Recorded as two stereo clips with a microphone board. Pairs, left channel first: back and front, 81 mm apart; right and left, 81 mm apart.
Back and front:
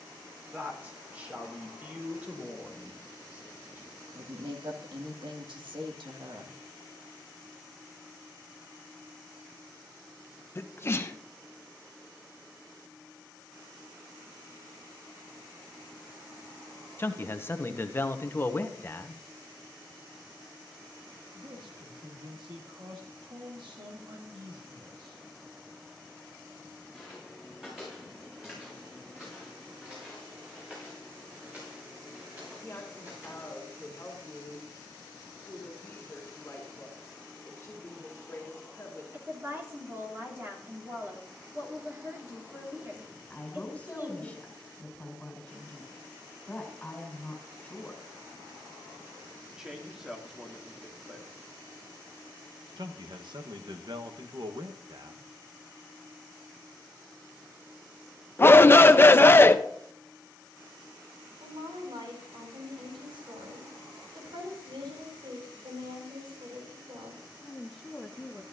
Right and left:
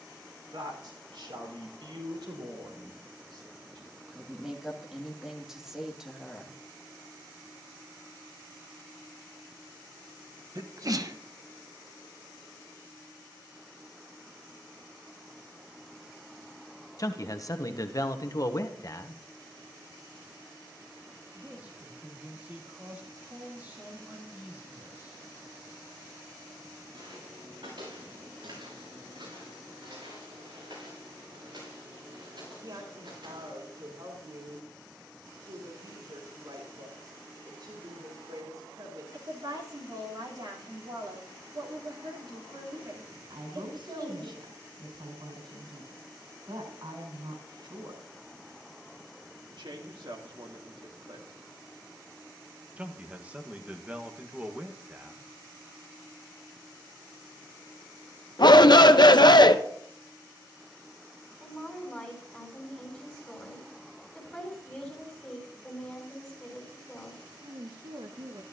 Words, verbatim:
That shall reveal to mourn. Would you make up anything to say to her? Chunky has suddenly developed into a wit, Dad. This contingency caused Paul some uneasiness. Yet his child should help you to the future to write books. It should be his greatest privilege. But the bison will lie down and wallow. What will the herd do for a leader? I will kill Misha, replied Barbican Hen, but I am not sure. Change yourself to one that you fit better. Chunky has suddenly developed into a wit, Dad. Who does this say? In my life, as in the ancient story, the prince usually seeks the man he is fitted to kill. I am sure he would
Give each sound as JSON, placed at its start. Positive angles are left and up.
{"t": 0.5, "sound": "a woman speaking", "azimuth_deg": 70, "distance_m": 4.0}
{"t": 4.1, "sound": "a woman speaking", "azimuth_deg": 5, "distance_m": 2.0}
{"t": 10.6, "sound": "a sneeze", "azimuth_deg": 125, "distance_m": 1.2}
{"t": 17.0, "sound": "a man speaking", "azimuth_deg": -125, "distance_m": 1.1}
{"t": 21.4, "sound": "a man speaking", "azimuth_deg": 20, "distance_m": 1.6}
{"t": 26.9, "sound": "footsteps", "azimuth_deg": 85, "distance_m": 6.5}
{"t": 32.6, "sound": "a woman speaking", "azimuth_deg": 105, "distance_m": 3.0}
{"t": 39.1, "sound": "a woman speaking", "azimuth_deg": 60, "distance_m": 3.0}
{"t": 43.3, "sound": "a woman speaking", "azimuth_deg": 105, "distance_m": 5.0}
{"t": 49.5, "sound": "a man speaking", "azimuth_deg": 80, "distance_m": 2.5}
{"t": 52.8, "sound": "a man speaking", "azimuth_deg": 15, "distance_m": 1.2}
{"t": 58.4, "sound": "a shout", "azimuth_deg": -120, "distance_m": 0.8}
{"t": 61.4, "sound": "a woman speaking", "azimuth_deg": -5, "distance_m": 8.0}
{"t": 67.4, "sound": "a woman speaking", "azimuth_deg": 100, "distance_m": 1.0}